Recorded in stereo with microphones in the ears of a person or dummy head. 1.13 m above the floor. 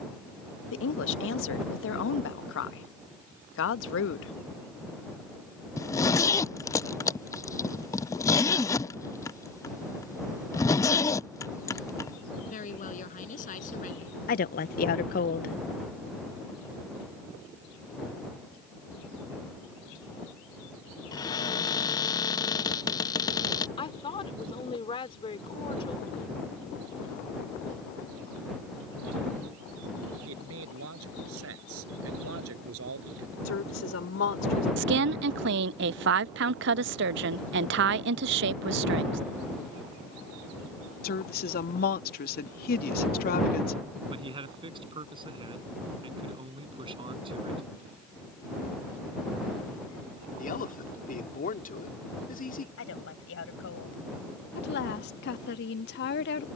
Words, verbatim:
The English answered with their own battle cry, "God's rude." Very well, Your Highness, I surrender. I don't like the outer cold. I thought it was only raspberry cordial. It made logical sense, and logic was all over. Service is a monster. Skin and clean a five-pound cut of sturgeon and tie into shape with strings. Sir, this is a monstrous and hideous extravagance. But he had a fixed purpose ahead and could only push on to it. The elephant, being born to it, is easy. I don't like the outer cold. At last, Catherine, tired out of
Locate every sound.
0.7 s a woman speaking: 80° left
5.8 s a zipper: 20° left (ahead or behind)
12.4 s a woman speaking: 50° left (ahead or behind)
14.3 s a woman speaking: 50° left (ahead or behind)
21.1 s a cupboard door: 25° left (ahead or behind)
23.8 s a woman speaking: 35° left (ahead or behind)
30.2 s a man speaking: 85° right
33.5 s a woman speaking: 70° left (ahead or behind)
34.8 s a woman speaking: 65° right (ahead or behind)
41.0 s a woman speaking: 55° left (ahead or behind)
44.1 s a man speaking: 30° right (ahead or behind)
50.4 s a man speaking: 40° left (ahead or behind)
52.8 s a woman speaking: 85° left
54.5 s a woman speaking: 65° left (ahead or behind)